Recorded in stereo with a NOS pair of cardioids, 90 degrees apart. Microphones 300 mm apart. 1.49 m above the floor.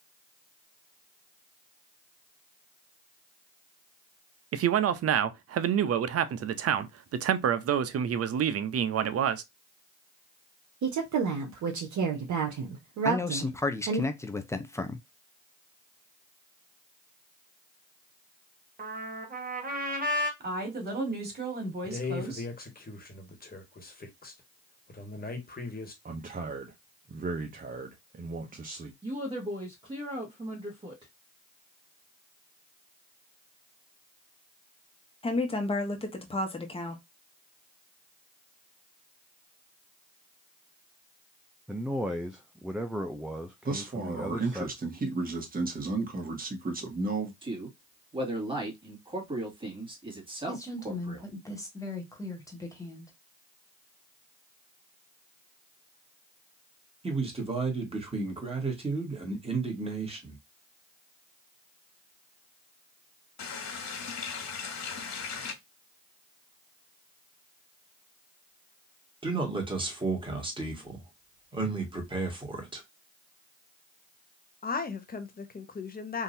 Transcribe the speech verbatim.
If he went off now, heaven knew what would happen to the town, the temper of those whom he was leaving being what it was. He took the lamp which he carried about him. I know some parties and... connected with that firm. I, the little newsgirl in boys' clothes. The day for the execution of the Turk was fixed, but on the night previous... I'm tired, very tired, and want to sleep. You other boys, clear out from underfoot. Henry Dunbar looked at the deposit account. The noise, whatever it was... Thus far, our interest in heat resistance has uncovered secrets of no... Two. Whether light in corporeal things is itself These gentlemen corporeal. Put this very clear to Big Hand. He was divided between gratitude and indignation. Do not let us forecast evil, only prepare for it. I have come to the conclusion that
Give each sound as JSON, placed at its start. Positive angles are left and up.
{"t": 4.5, "sound": "a man speaking", "azimuth_deg": -55, "distance_m": 0.7}
{"t": 10.8, "sound": "a woman speaking", "azimuth_deg": -65, "distance_m": 1.2}
{"t": 13.1, "sound": "a man speaking", "azimuth_deg": 10, "distance_m": 0.6}
{"t": 18.8, "sound": "a trumpet", "azimuth_deg": -30, "distance_m": 1.3}
{"t": 20.4, "sound": "a woman speaking", "azimuth_deg": -30, "distance_m": 2.5}
{"t": 21.8, "sound": "a man speaking", "azimuth_deg": 30, "distance_m": 1.5}
{"t": 26.1, "sound": "a man speaking", "azimuth_deg": -30, "distance_m": 0.8}
{"t": 29.0, "sound": "a woman speaking", "azimuth_deg": -20, "distance_m": 1.3}
{"t": 35.2, "sound": "a woman speaking", "azimuth_deg": 20, "distance_m": 1.1}
{"t": 41.7, "sound": "a man speaking", "azimuth_deg": -5, "distance_m": 0.5}
{"t": 43.6, "sound": "a man speaking", "azimuth_deg": -30, "distance_m": 1.6}
{"t": 47.4, "sound": "a man speaking", "azimuth_deg": -15, "distance_m": 2.0}
{"t": 50.5, "sound": "a woman speaking", "azimuth_deg": 10, "distance_m": 1.7}
{"t": 57.0, "sound": "a man speaking", "azimuth_deg": -20, "distance_m": 1.8}
{"t": 63.4, "sound": "a running tap", "azimuth_deg": 65, "distance_m": 2.0}
{"t": 69.2, "sound": "a man speaking", "azimuth_deg": -15, "distance_m": 1.8}
{"t": 74.6, "sound": "a woman speaking", "azimuth_deg": 30, "distance_m": 0.9}